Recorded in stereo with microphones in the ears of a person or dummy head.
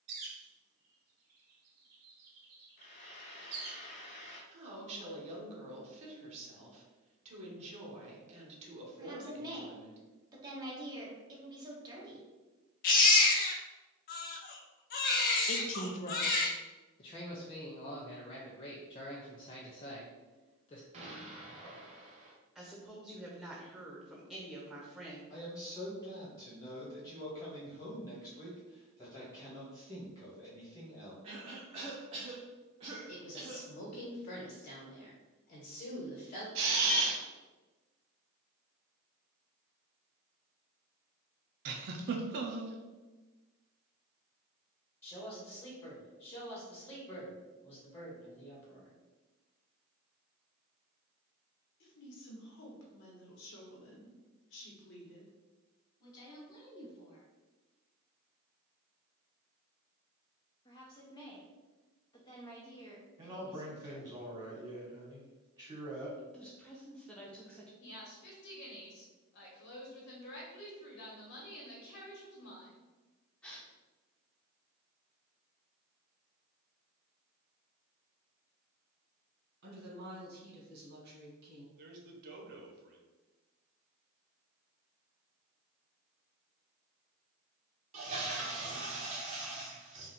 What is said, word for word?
How shall a young girl fit herself to enjoy and to Perhaps afford in May. enjoyment? But then, my dear, it will be so dirty. eighteenth row. The train was swinging along at a rapid rate, jarring from side to side. The I suppose you have not heard from any of my friends. I am so glad to know that you are coming home next week that I cannot think of anything else. It was a smoking furnace down there, and soon the fel "Show us the Sleep-Bird! Show us the Sleep-Bird!" was the burden of the uproar. Give me some hope, my little Chauvelin, she pleaded. Which I don't blame you for. Perhaps it may. But then, my dear, it And will I'll be so bring things dirty. all right yet, honey. Cheer up. Those presents that I took such He asked fifty guineas. I closed with him directly, threw down the money, and the carriage was mine. Under the mild heat of this luxury king There's the dodo for a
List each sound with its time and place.
0.1 s a bird: 50° right (ahead or behind), 1.0 m
2.8 s frying: 50° left (ahead or behind), 0.8 m
4.5 s a woman speaking: 35° right (ahead or behind), 1.3 m
9.0 s a woman speaking: 20° right (ahead or behind), 1.4 m
12.8 s a baby crying: 45° left (ahead or behind), 0.6 m
15.5 s a woman speaking: 40° left (ahead or behind), 0.6 m
17.0 s a man speaking: 30° left (ahead or behind), 0.6 m
20.9 s an explosion: 35° right (ahead or behind), 1.1 m
22.6 s a woman speaking: centre (ahead or behind), 1.3 m
25.3 s a man speaking: 20° left (ahead or behind), 1.6 m
31.2 s a cough: 30° right (ahead or behind), 0.7 m
33.1 s a woman speaking: 60° left (ahead or behind), 1.4 m
36.5 s a camera shutter: 65° right (ahead or behind), 1.2 m
41.6 s a giggle: 50° right (ahead or behind), 0.6 m
45.0 s a man speaking: 10° left (ahead or behind), 1.7 m
51.8 s a woman speaking: 70° left (ahead or behind), 1.3 m
56.0 s a woman speaking: 20° left (ahead or behind), 1.7 m
60.6 s a woman speaking: 25° left (ahead or behind), 0.8 m
63.2 s a man speaking: 15° right (ahead or behind), 1.3 m
66.3 s a woman speaking: 5° left (ahead or behind), 0.6 m
67.8 s a woman speaking: 65° left (ahead or behind), 1.5 m
73.4 s a gasp: 5° left (ahead or behind), 0.7 m
79.6 s a woman speaking: 55° right (ahead or behind), 1.5 m
81.8 s a man speaking: 55° right (ahead or behind), 1.1 m
87.9 s a toilet flushing: 35° right (ahead or behind), 1.2 m